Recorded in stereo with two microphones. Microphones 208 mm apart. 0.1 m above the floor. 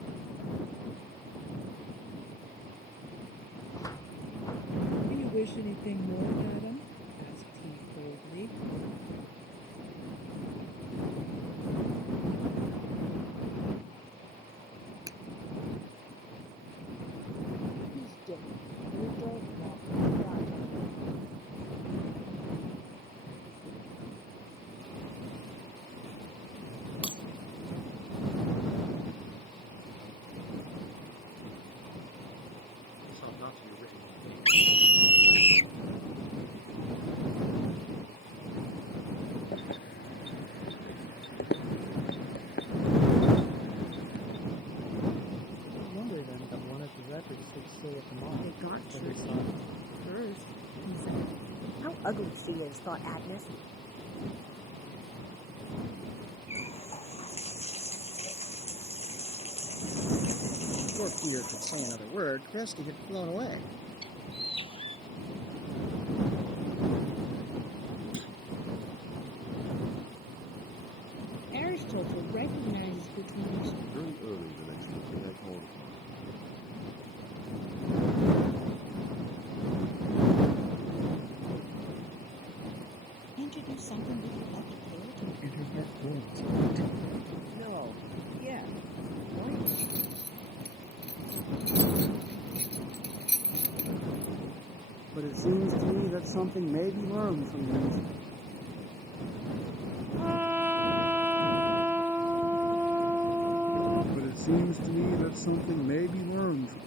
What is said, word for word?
Do you wish anything more, madam? Asked he coldly. He's dead. You don't want to die. Not to be written. They got you first. How ugly she is, thought Agnes. Before Peter could say another word, Kirsty had flown away. Aristotle recognizes between us. Very early the next morning, I called upon. Something that you like to hear? Internet words. No. Yeah. What? But it seems to me that something may be learned from these. But it seems to me that something may be learned from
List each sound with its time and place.
3.6 s a cupboard door: 15° left (ahead or behind)
5.1 s a woman speaking: 55° left (ahead or behind)
15.1 s a finger snap: 15° right (ahead or behind)
17.9 s a woman speaking: 20° left (ahead or behind)
27.0 s breaking glass: 25° left (ahead or behind)
33.1 s a man speaking: 70° left (ahead or behind)
34.5 s a scream: 25° left (ahead or behind)
39.5 s keys jangling: 55° left (ahead or behind)
45.8 s a man speaking: 20° left (ahead or behind)
48.4 s a woman speaking: 75° left (ahead or behind)
51.8 s a woman speaking: 15° left (ahead or behind)
56.5 s a running tap: 30° left (ahead or behind)
61.0 s a man speaking: 20° left (ahead or behind)
64.0 s a bird: 25° left (ahead or behind)
68.1 s a clunk: 65° left (ahead or behind)
71.5 s a woman speaking: 55° left (ahead or behind)
73.8 s a man speaking: 15° left (ahead or behind)
83.4 s a woman speaking: 30° left (ahead or behind)
85.4 s a man speaking: 50° left (ahead or behind)
87.5 s a man speaking: 40° right (ahead or behind)
89.7 s keys jangling: 50° left (ahead or behind)
95.2 s a man speaking: 15° right (ahead or behind)
100.2 s a trumpet: 10° right (ahead or behind)
104.1 s a man speaking: 65° left (ahead or behind)